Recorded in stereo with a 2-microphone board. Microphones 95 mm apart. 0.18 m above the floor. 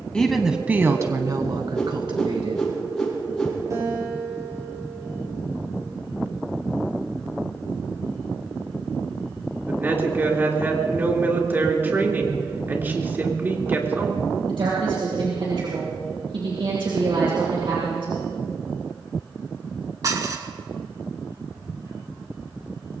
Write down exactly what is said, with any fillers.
Even the fields were no longer cultivated. Natica had had no military training, and she simply kept on. The darkness was impenetrable. He began to realize what had happened.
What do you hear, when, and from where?
0.1 s a woman speaking: 10° left (ahead or behind), 1.0 m; by 2.7 s 65° right (ahead or behind), 2 m
1.7 s a whoosh: 10° left (ahead or behind), 4.5 m
3.7 s a guitar: 35° right (ahead or behind), 5.5 m
9.7 s a woman speaking: 20° right (ahead or behind), 3 m
14.5 s a woman speaking: 65° right (ahead or behind), 4 m
20.0 s dishes clattering: 40° right (ahead or behind), 1.5 m